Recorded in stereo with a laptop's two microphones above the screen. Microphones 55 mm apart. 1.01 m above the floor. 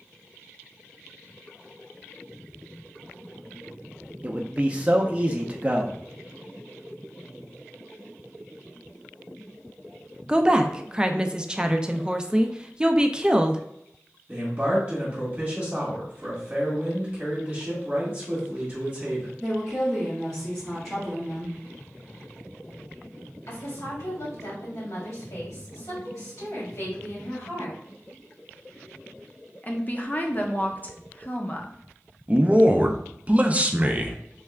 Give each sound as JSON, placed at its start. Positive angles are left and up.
{"t": 4.2, "sound": "a man speaking", "side_deg": -25, "distance_m": 0.6}
{"t": 10.3, "sound": "a woman speaking", "side_deg": -15, "distance_m": 0.5}
{"t": 14.3, "sound": "a man speaking", "side_deg": -15, "distance_m": 1.8}
{"t": 19.4, "sound": "a woman speaking", "side_deg": 5, "distance_m": 1.6}
{"t": 23.5, "sound": "a woman speaking", "side_deg": 65, "distance_m": 2.0}
{"t": 29.6, "sound": "a woman speaking", "side_deg": 30, "distance_m": 0.8}
{"t": 32.3, "sound": "a man speaking", "side_deg": -25, "distance_m": 0.6}